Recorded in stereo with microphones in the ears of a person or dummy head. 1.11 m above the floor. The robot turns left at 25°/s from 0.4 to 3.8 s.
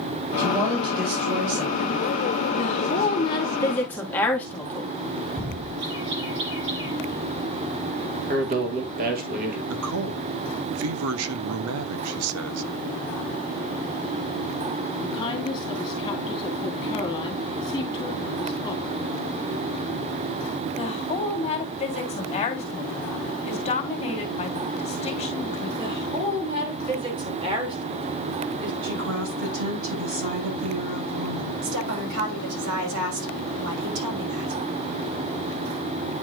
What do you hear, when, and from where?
0.4 s a woman speaking: 15° right, 4.5 m; by 2.0 s 55° right, 4.5 m
2.6 s a woman speaking: 40° left, 2 m; by 4.9 s 10° left, 2 m
5.3 s a bird: 60° right (ahead or behind), 2.5 m
8.3 s a man speaking: 40° right (ahead or behind), 1.3 m
9.7 s a man speaking: 85° right, 0.9 m
15.0 s a woman speaking: 25° left (ahead or behind), 2.5 m
20.8 s a woman speaking: 35° left (ahead or behind), 1.8 m
25.8 s a woman speaking: 30° right (ahead or behind), 3 m
28.8 s a woman speaking: 75° right (ahead or behind), 7.5 m
31.6 s a woman speaking: 85° right, 4 m